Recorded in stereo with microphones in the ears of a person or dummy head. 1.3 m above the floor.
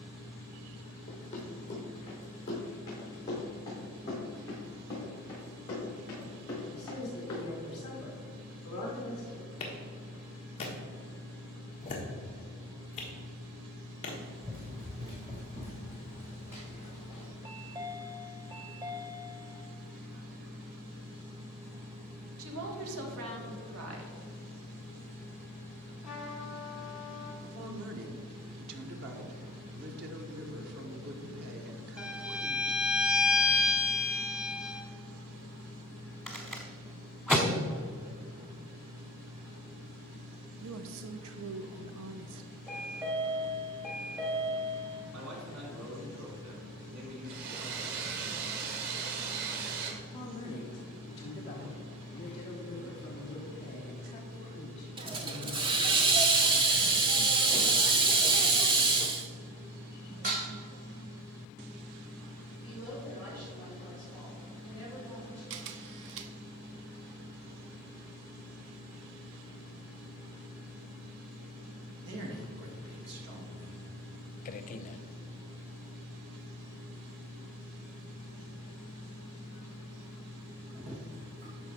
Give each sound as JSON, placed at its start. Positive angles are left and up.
{"t": 1.1, "sound": "running footsteps", "side_deg": 30, "distance_m": 2.5}
{"t": 6.7, "sound": "a woman speaking", "side_deg": 30, "distance_m": 3.0}
{"t": 9.6, "sound": "a clap", "side_deg": 35, "distance_m": 1.5}
{"t": 14.4, "sound": "running footsteps", "side_deg": -10, "distance_m": 1.3}
{"t": 17.4, "sound": "a chime", "side_deg": -20, "distance_m": 0.6}
{"t": 22.4, "sound": "a woman speaking", "side_deg": -75, "distance_m": 1.8}
{"t": 26.0, "sound": "a trumpet", "side_deg": 0, "distance_m": 3.0}
{"t": 27.4, "sound": "a woman speaking", "side_deg": -55, "distance_m": 1.3}
{"t": 32.0, "sound": "a violin", "side_deg": -5, "distance_m": 0.8}
{"t": 36.3, "sound": "a rattle", "side_deg": 0, "distance_m": 1.1}
{"t": 40.6, "sound": "a woman speaking", "side_deg": -70, "distance_m": 0.6}
{"t": 42.7, "sound": "a chime", "side_deg": 0, "distance_m": 2.0}
{"t": 45.1, "sound": "a man speaking", "side_deg": -85, "distance_m": 3.0}
{"t": 47.2, "sound": "a hair dryer", "side_deg": -50, "distance_m": 1.7}
{"t": 50.0, "sound": "a woman speaking", "side_deg": 35, "distance_m": 1.2}
{"t": 55.0, "sound": "a hiss", "side_deg": -30, "distance_m": 0.7}
{"t": 60.2, "sound": "dishes clattering", "side_deg": -40, "distance_m": 1.9}
{"t": 62.6, "sound": "a woman speaking", "side_deg": 5, "distance_m": 3.0}
{"t": 65.5, "sound": "a camera shutter", "side_deg": -65, "distance_m": 0.9}
{"t": 72.0, "sound": "a man speaking", "side_deg": -65, "distance_m": 1.9}
{"t": 74.5, "sound": "a man speaking", "side_deg": 45, "distance_m": 0.6}
{"t": 80.7, "sound": "footsteps", "side_deg": -35, "distance_m": 3.0}